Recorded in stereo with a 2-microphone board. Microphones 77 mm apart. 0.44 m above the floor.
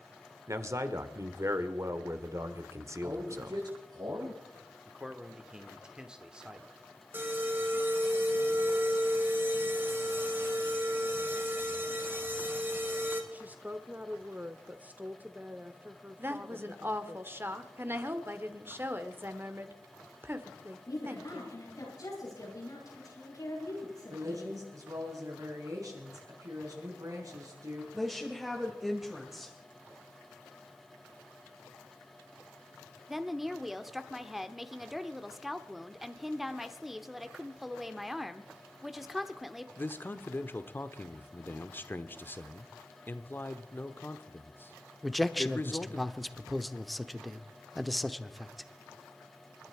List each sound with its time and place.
0.5 s a man speaking: 40° right (ahead or behind), 1.5 m
3.0 s a man speaking: 65° right (ahead or behind), 7.5 m
4.9 s a man speaking: 10° right (ahead or behind), 1.2 m
7.1 s an alarm: 25° right (ahead or behind), 2.5 m
13.3 s a woman speaking: 20° right (ahead or behind), 0.9 m
16.2 s a woman speaking: 30° right (ahead or behind), 1.4 m
20.9 s a woman speaking: 50° left (ahead or behind), 9.5 m
24.1 s a woman speaking: 50° right (ahead or behind), 6 m
27.9 s a woman speaking: 5° right (ahead or behind), 2 m
33.1 s a woman speaking: 5° right (ahead or behind), 0.9 m
39.8 s a man speaking: 25° left (ahead or behind), 0.8 m
45.0 s a man speaking: centre (ahead or behind), 0.7 m